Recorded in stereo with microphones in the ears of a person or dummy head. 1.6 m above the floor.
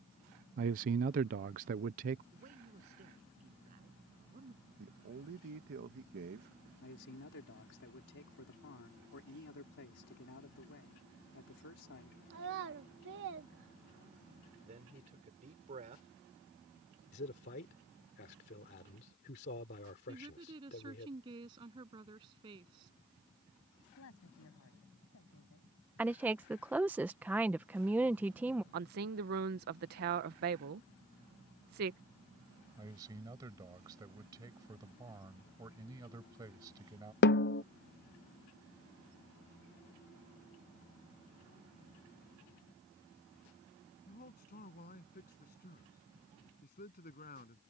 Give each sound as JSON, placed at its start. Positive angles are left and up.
{"t": 0.6, "sound": "a man speaking", "side_deg": -45}
{"t": 2.3, "sound": "a man speaking", "side_deg": -40}
{"t": 4.8, "sound": "a man speaking", "side_deg": -55}
{"t": 6.8, "sound": "a man speaking", "side_deg": 70}
{"t": 12.3, "sound": "a child speaking", "side_deg": -60}
{"t": 14.7, "sound": "a man speaking", "side_deg": -35}
{"t": 17.1, "sound": "a man speaking", "side_deg": 45}
{"t": 20.1, "sound": "a woman speaking", "side_deg": -25}
{"t": 24.0, "sound": "a woman speaking", "side_deg": 75}
{"t": 26.0, "sound": "a woman speaking", "side_deg": -10}
{"t": 28.7, "sound": "a woman speaking", "side_deg": -50}
{"t": 32.8, "sound": "a man speaking", "side_deg": -20}
{"t": 37.2, "sound": "a snare drum", "side_deg": 50}
{"t": 44.1, "sound": "a man speaking", "side_deg": 40}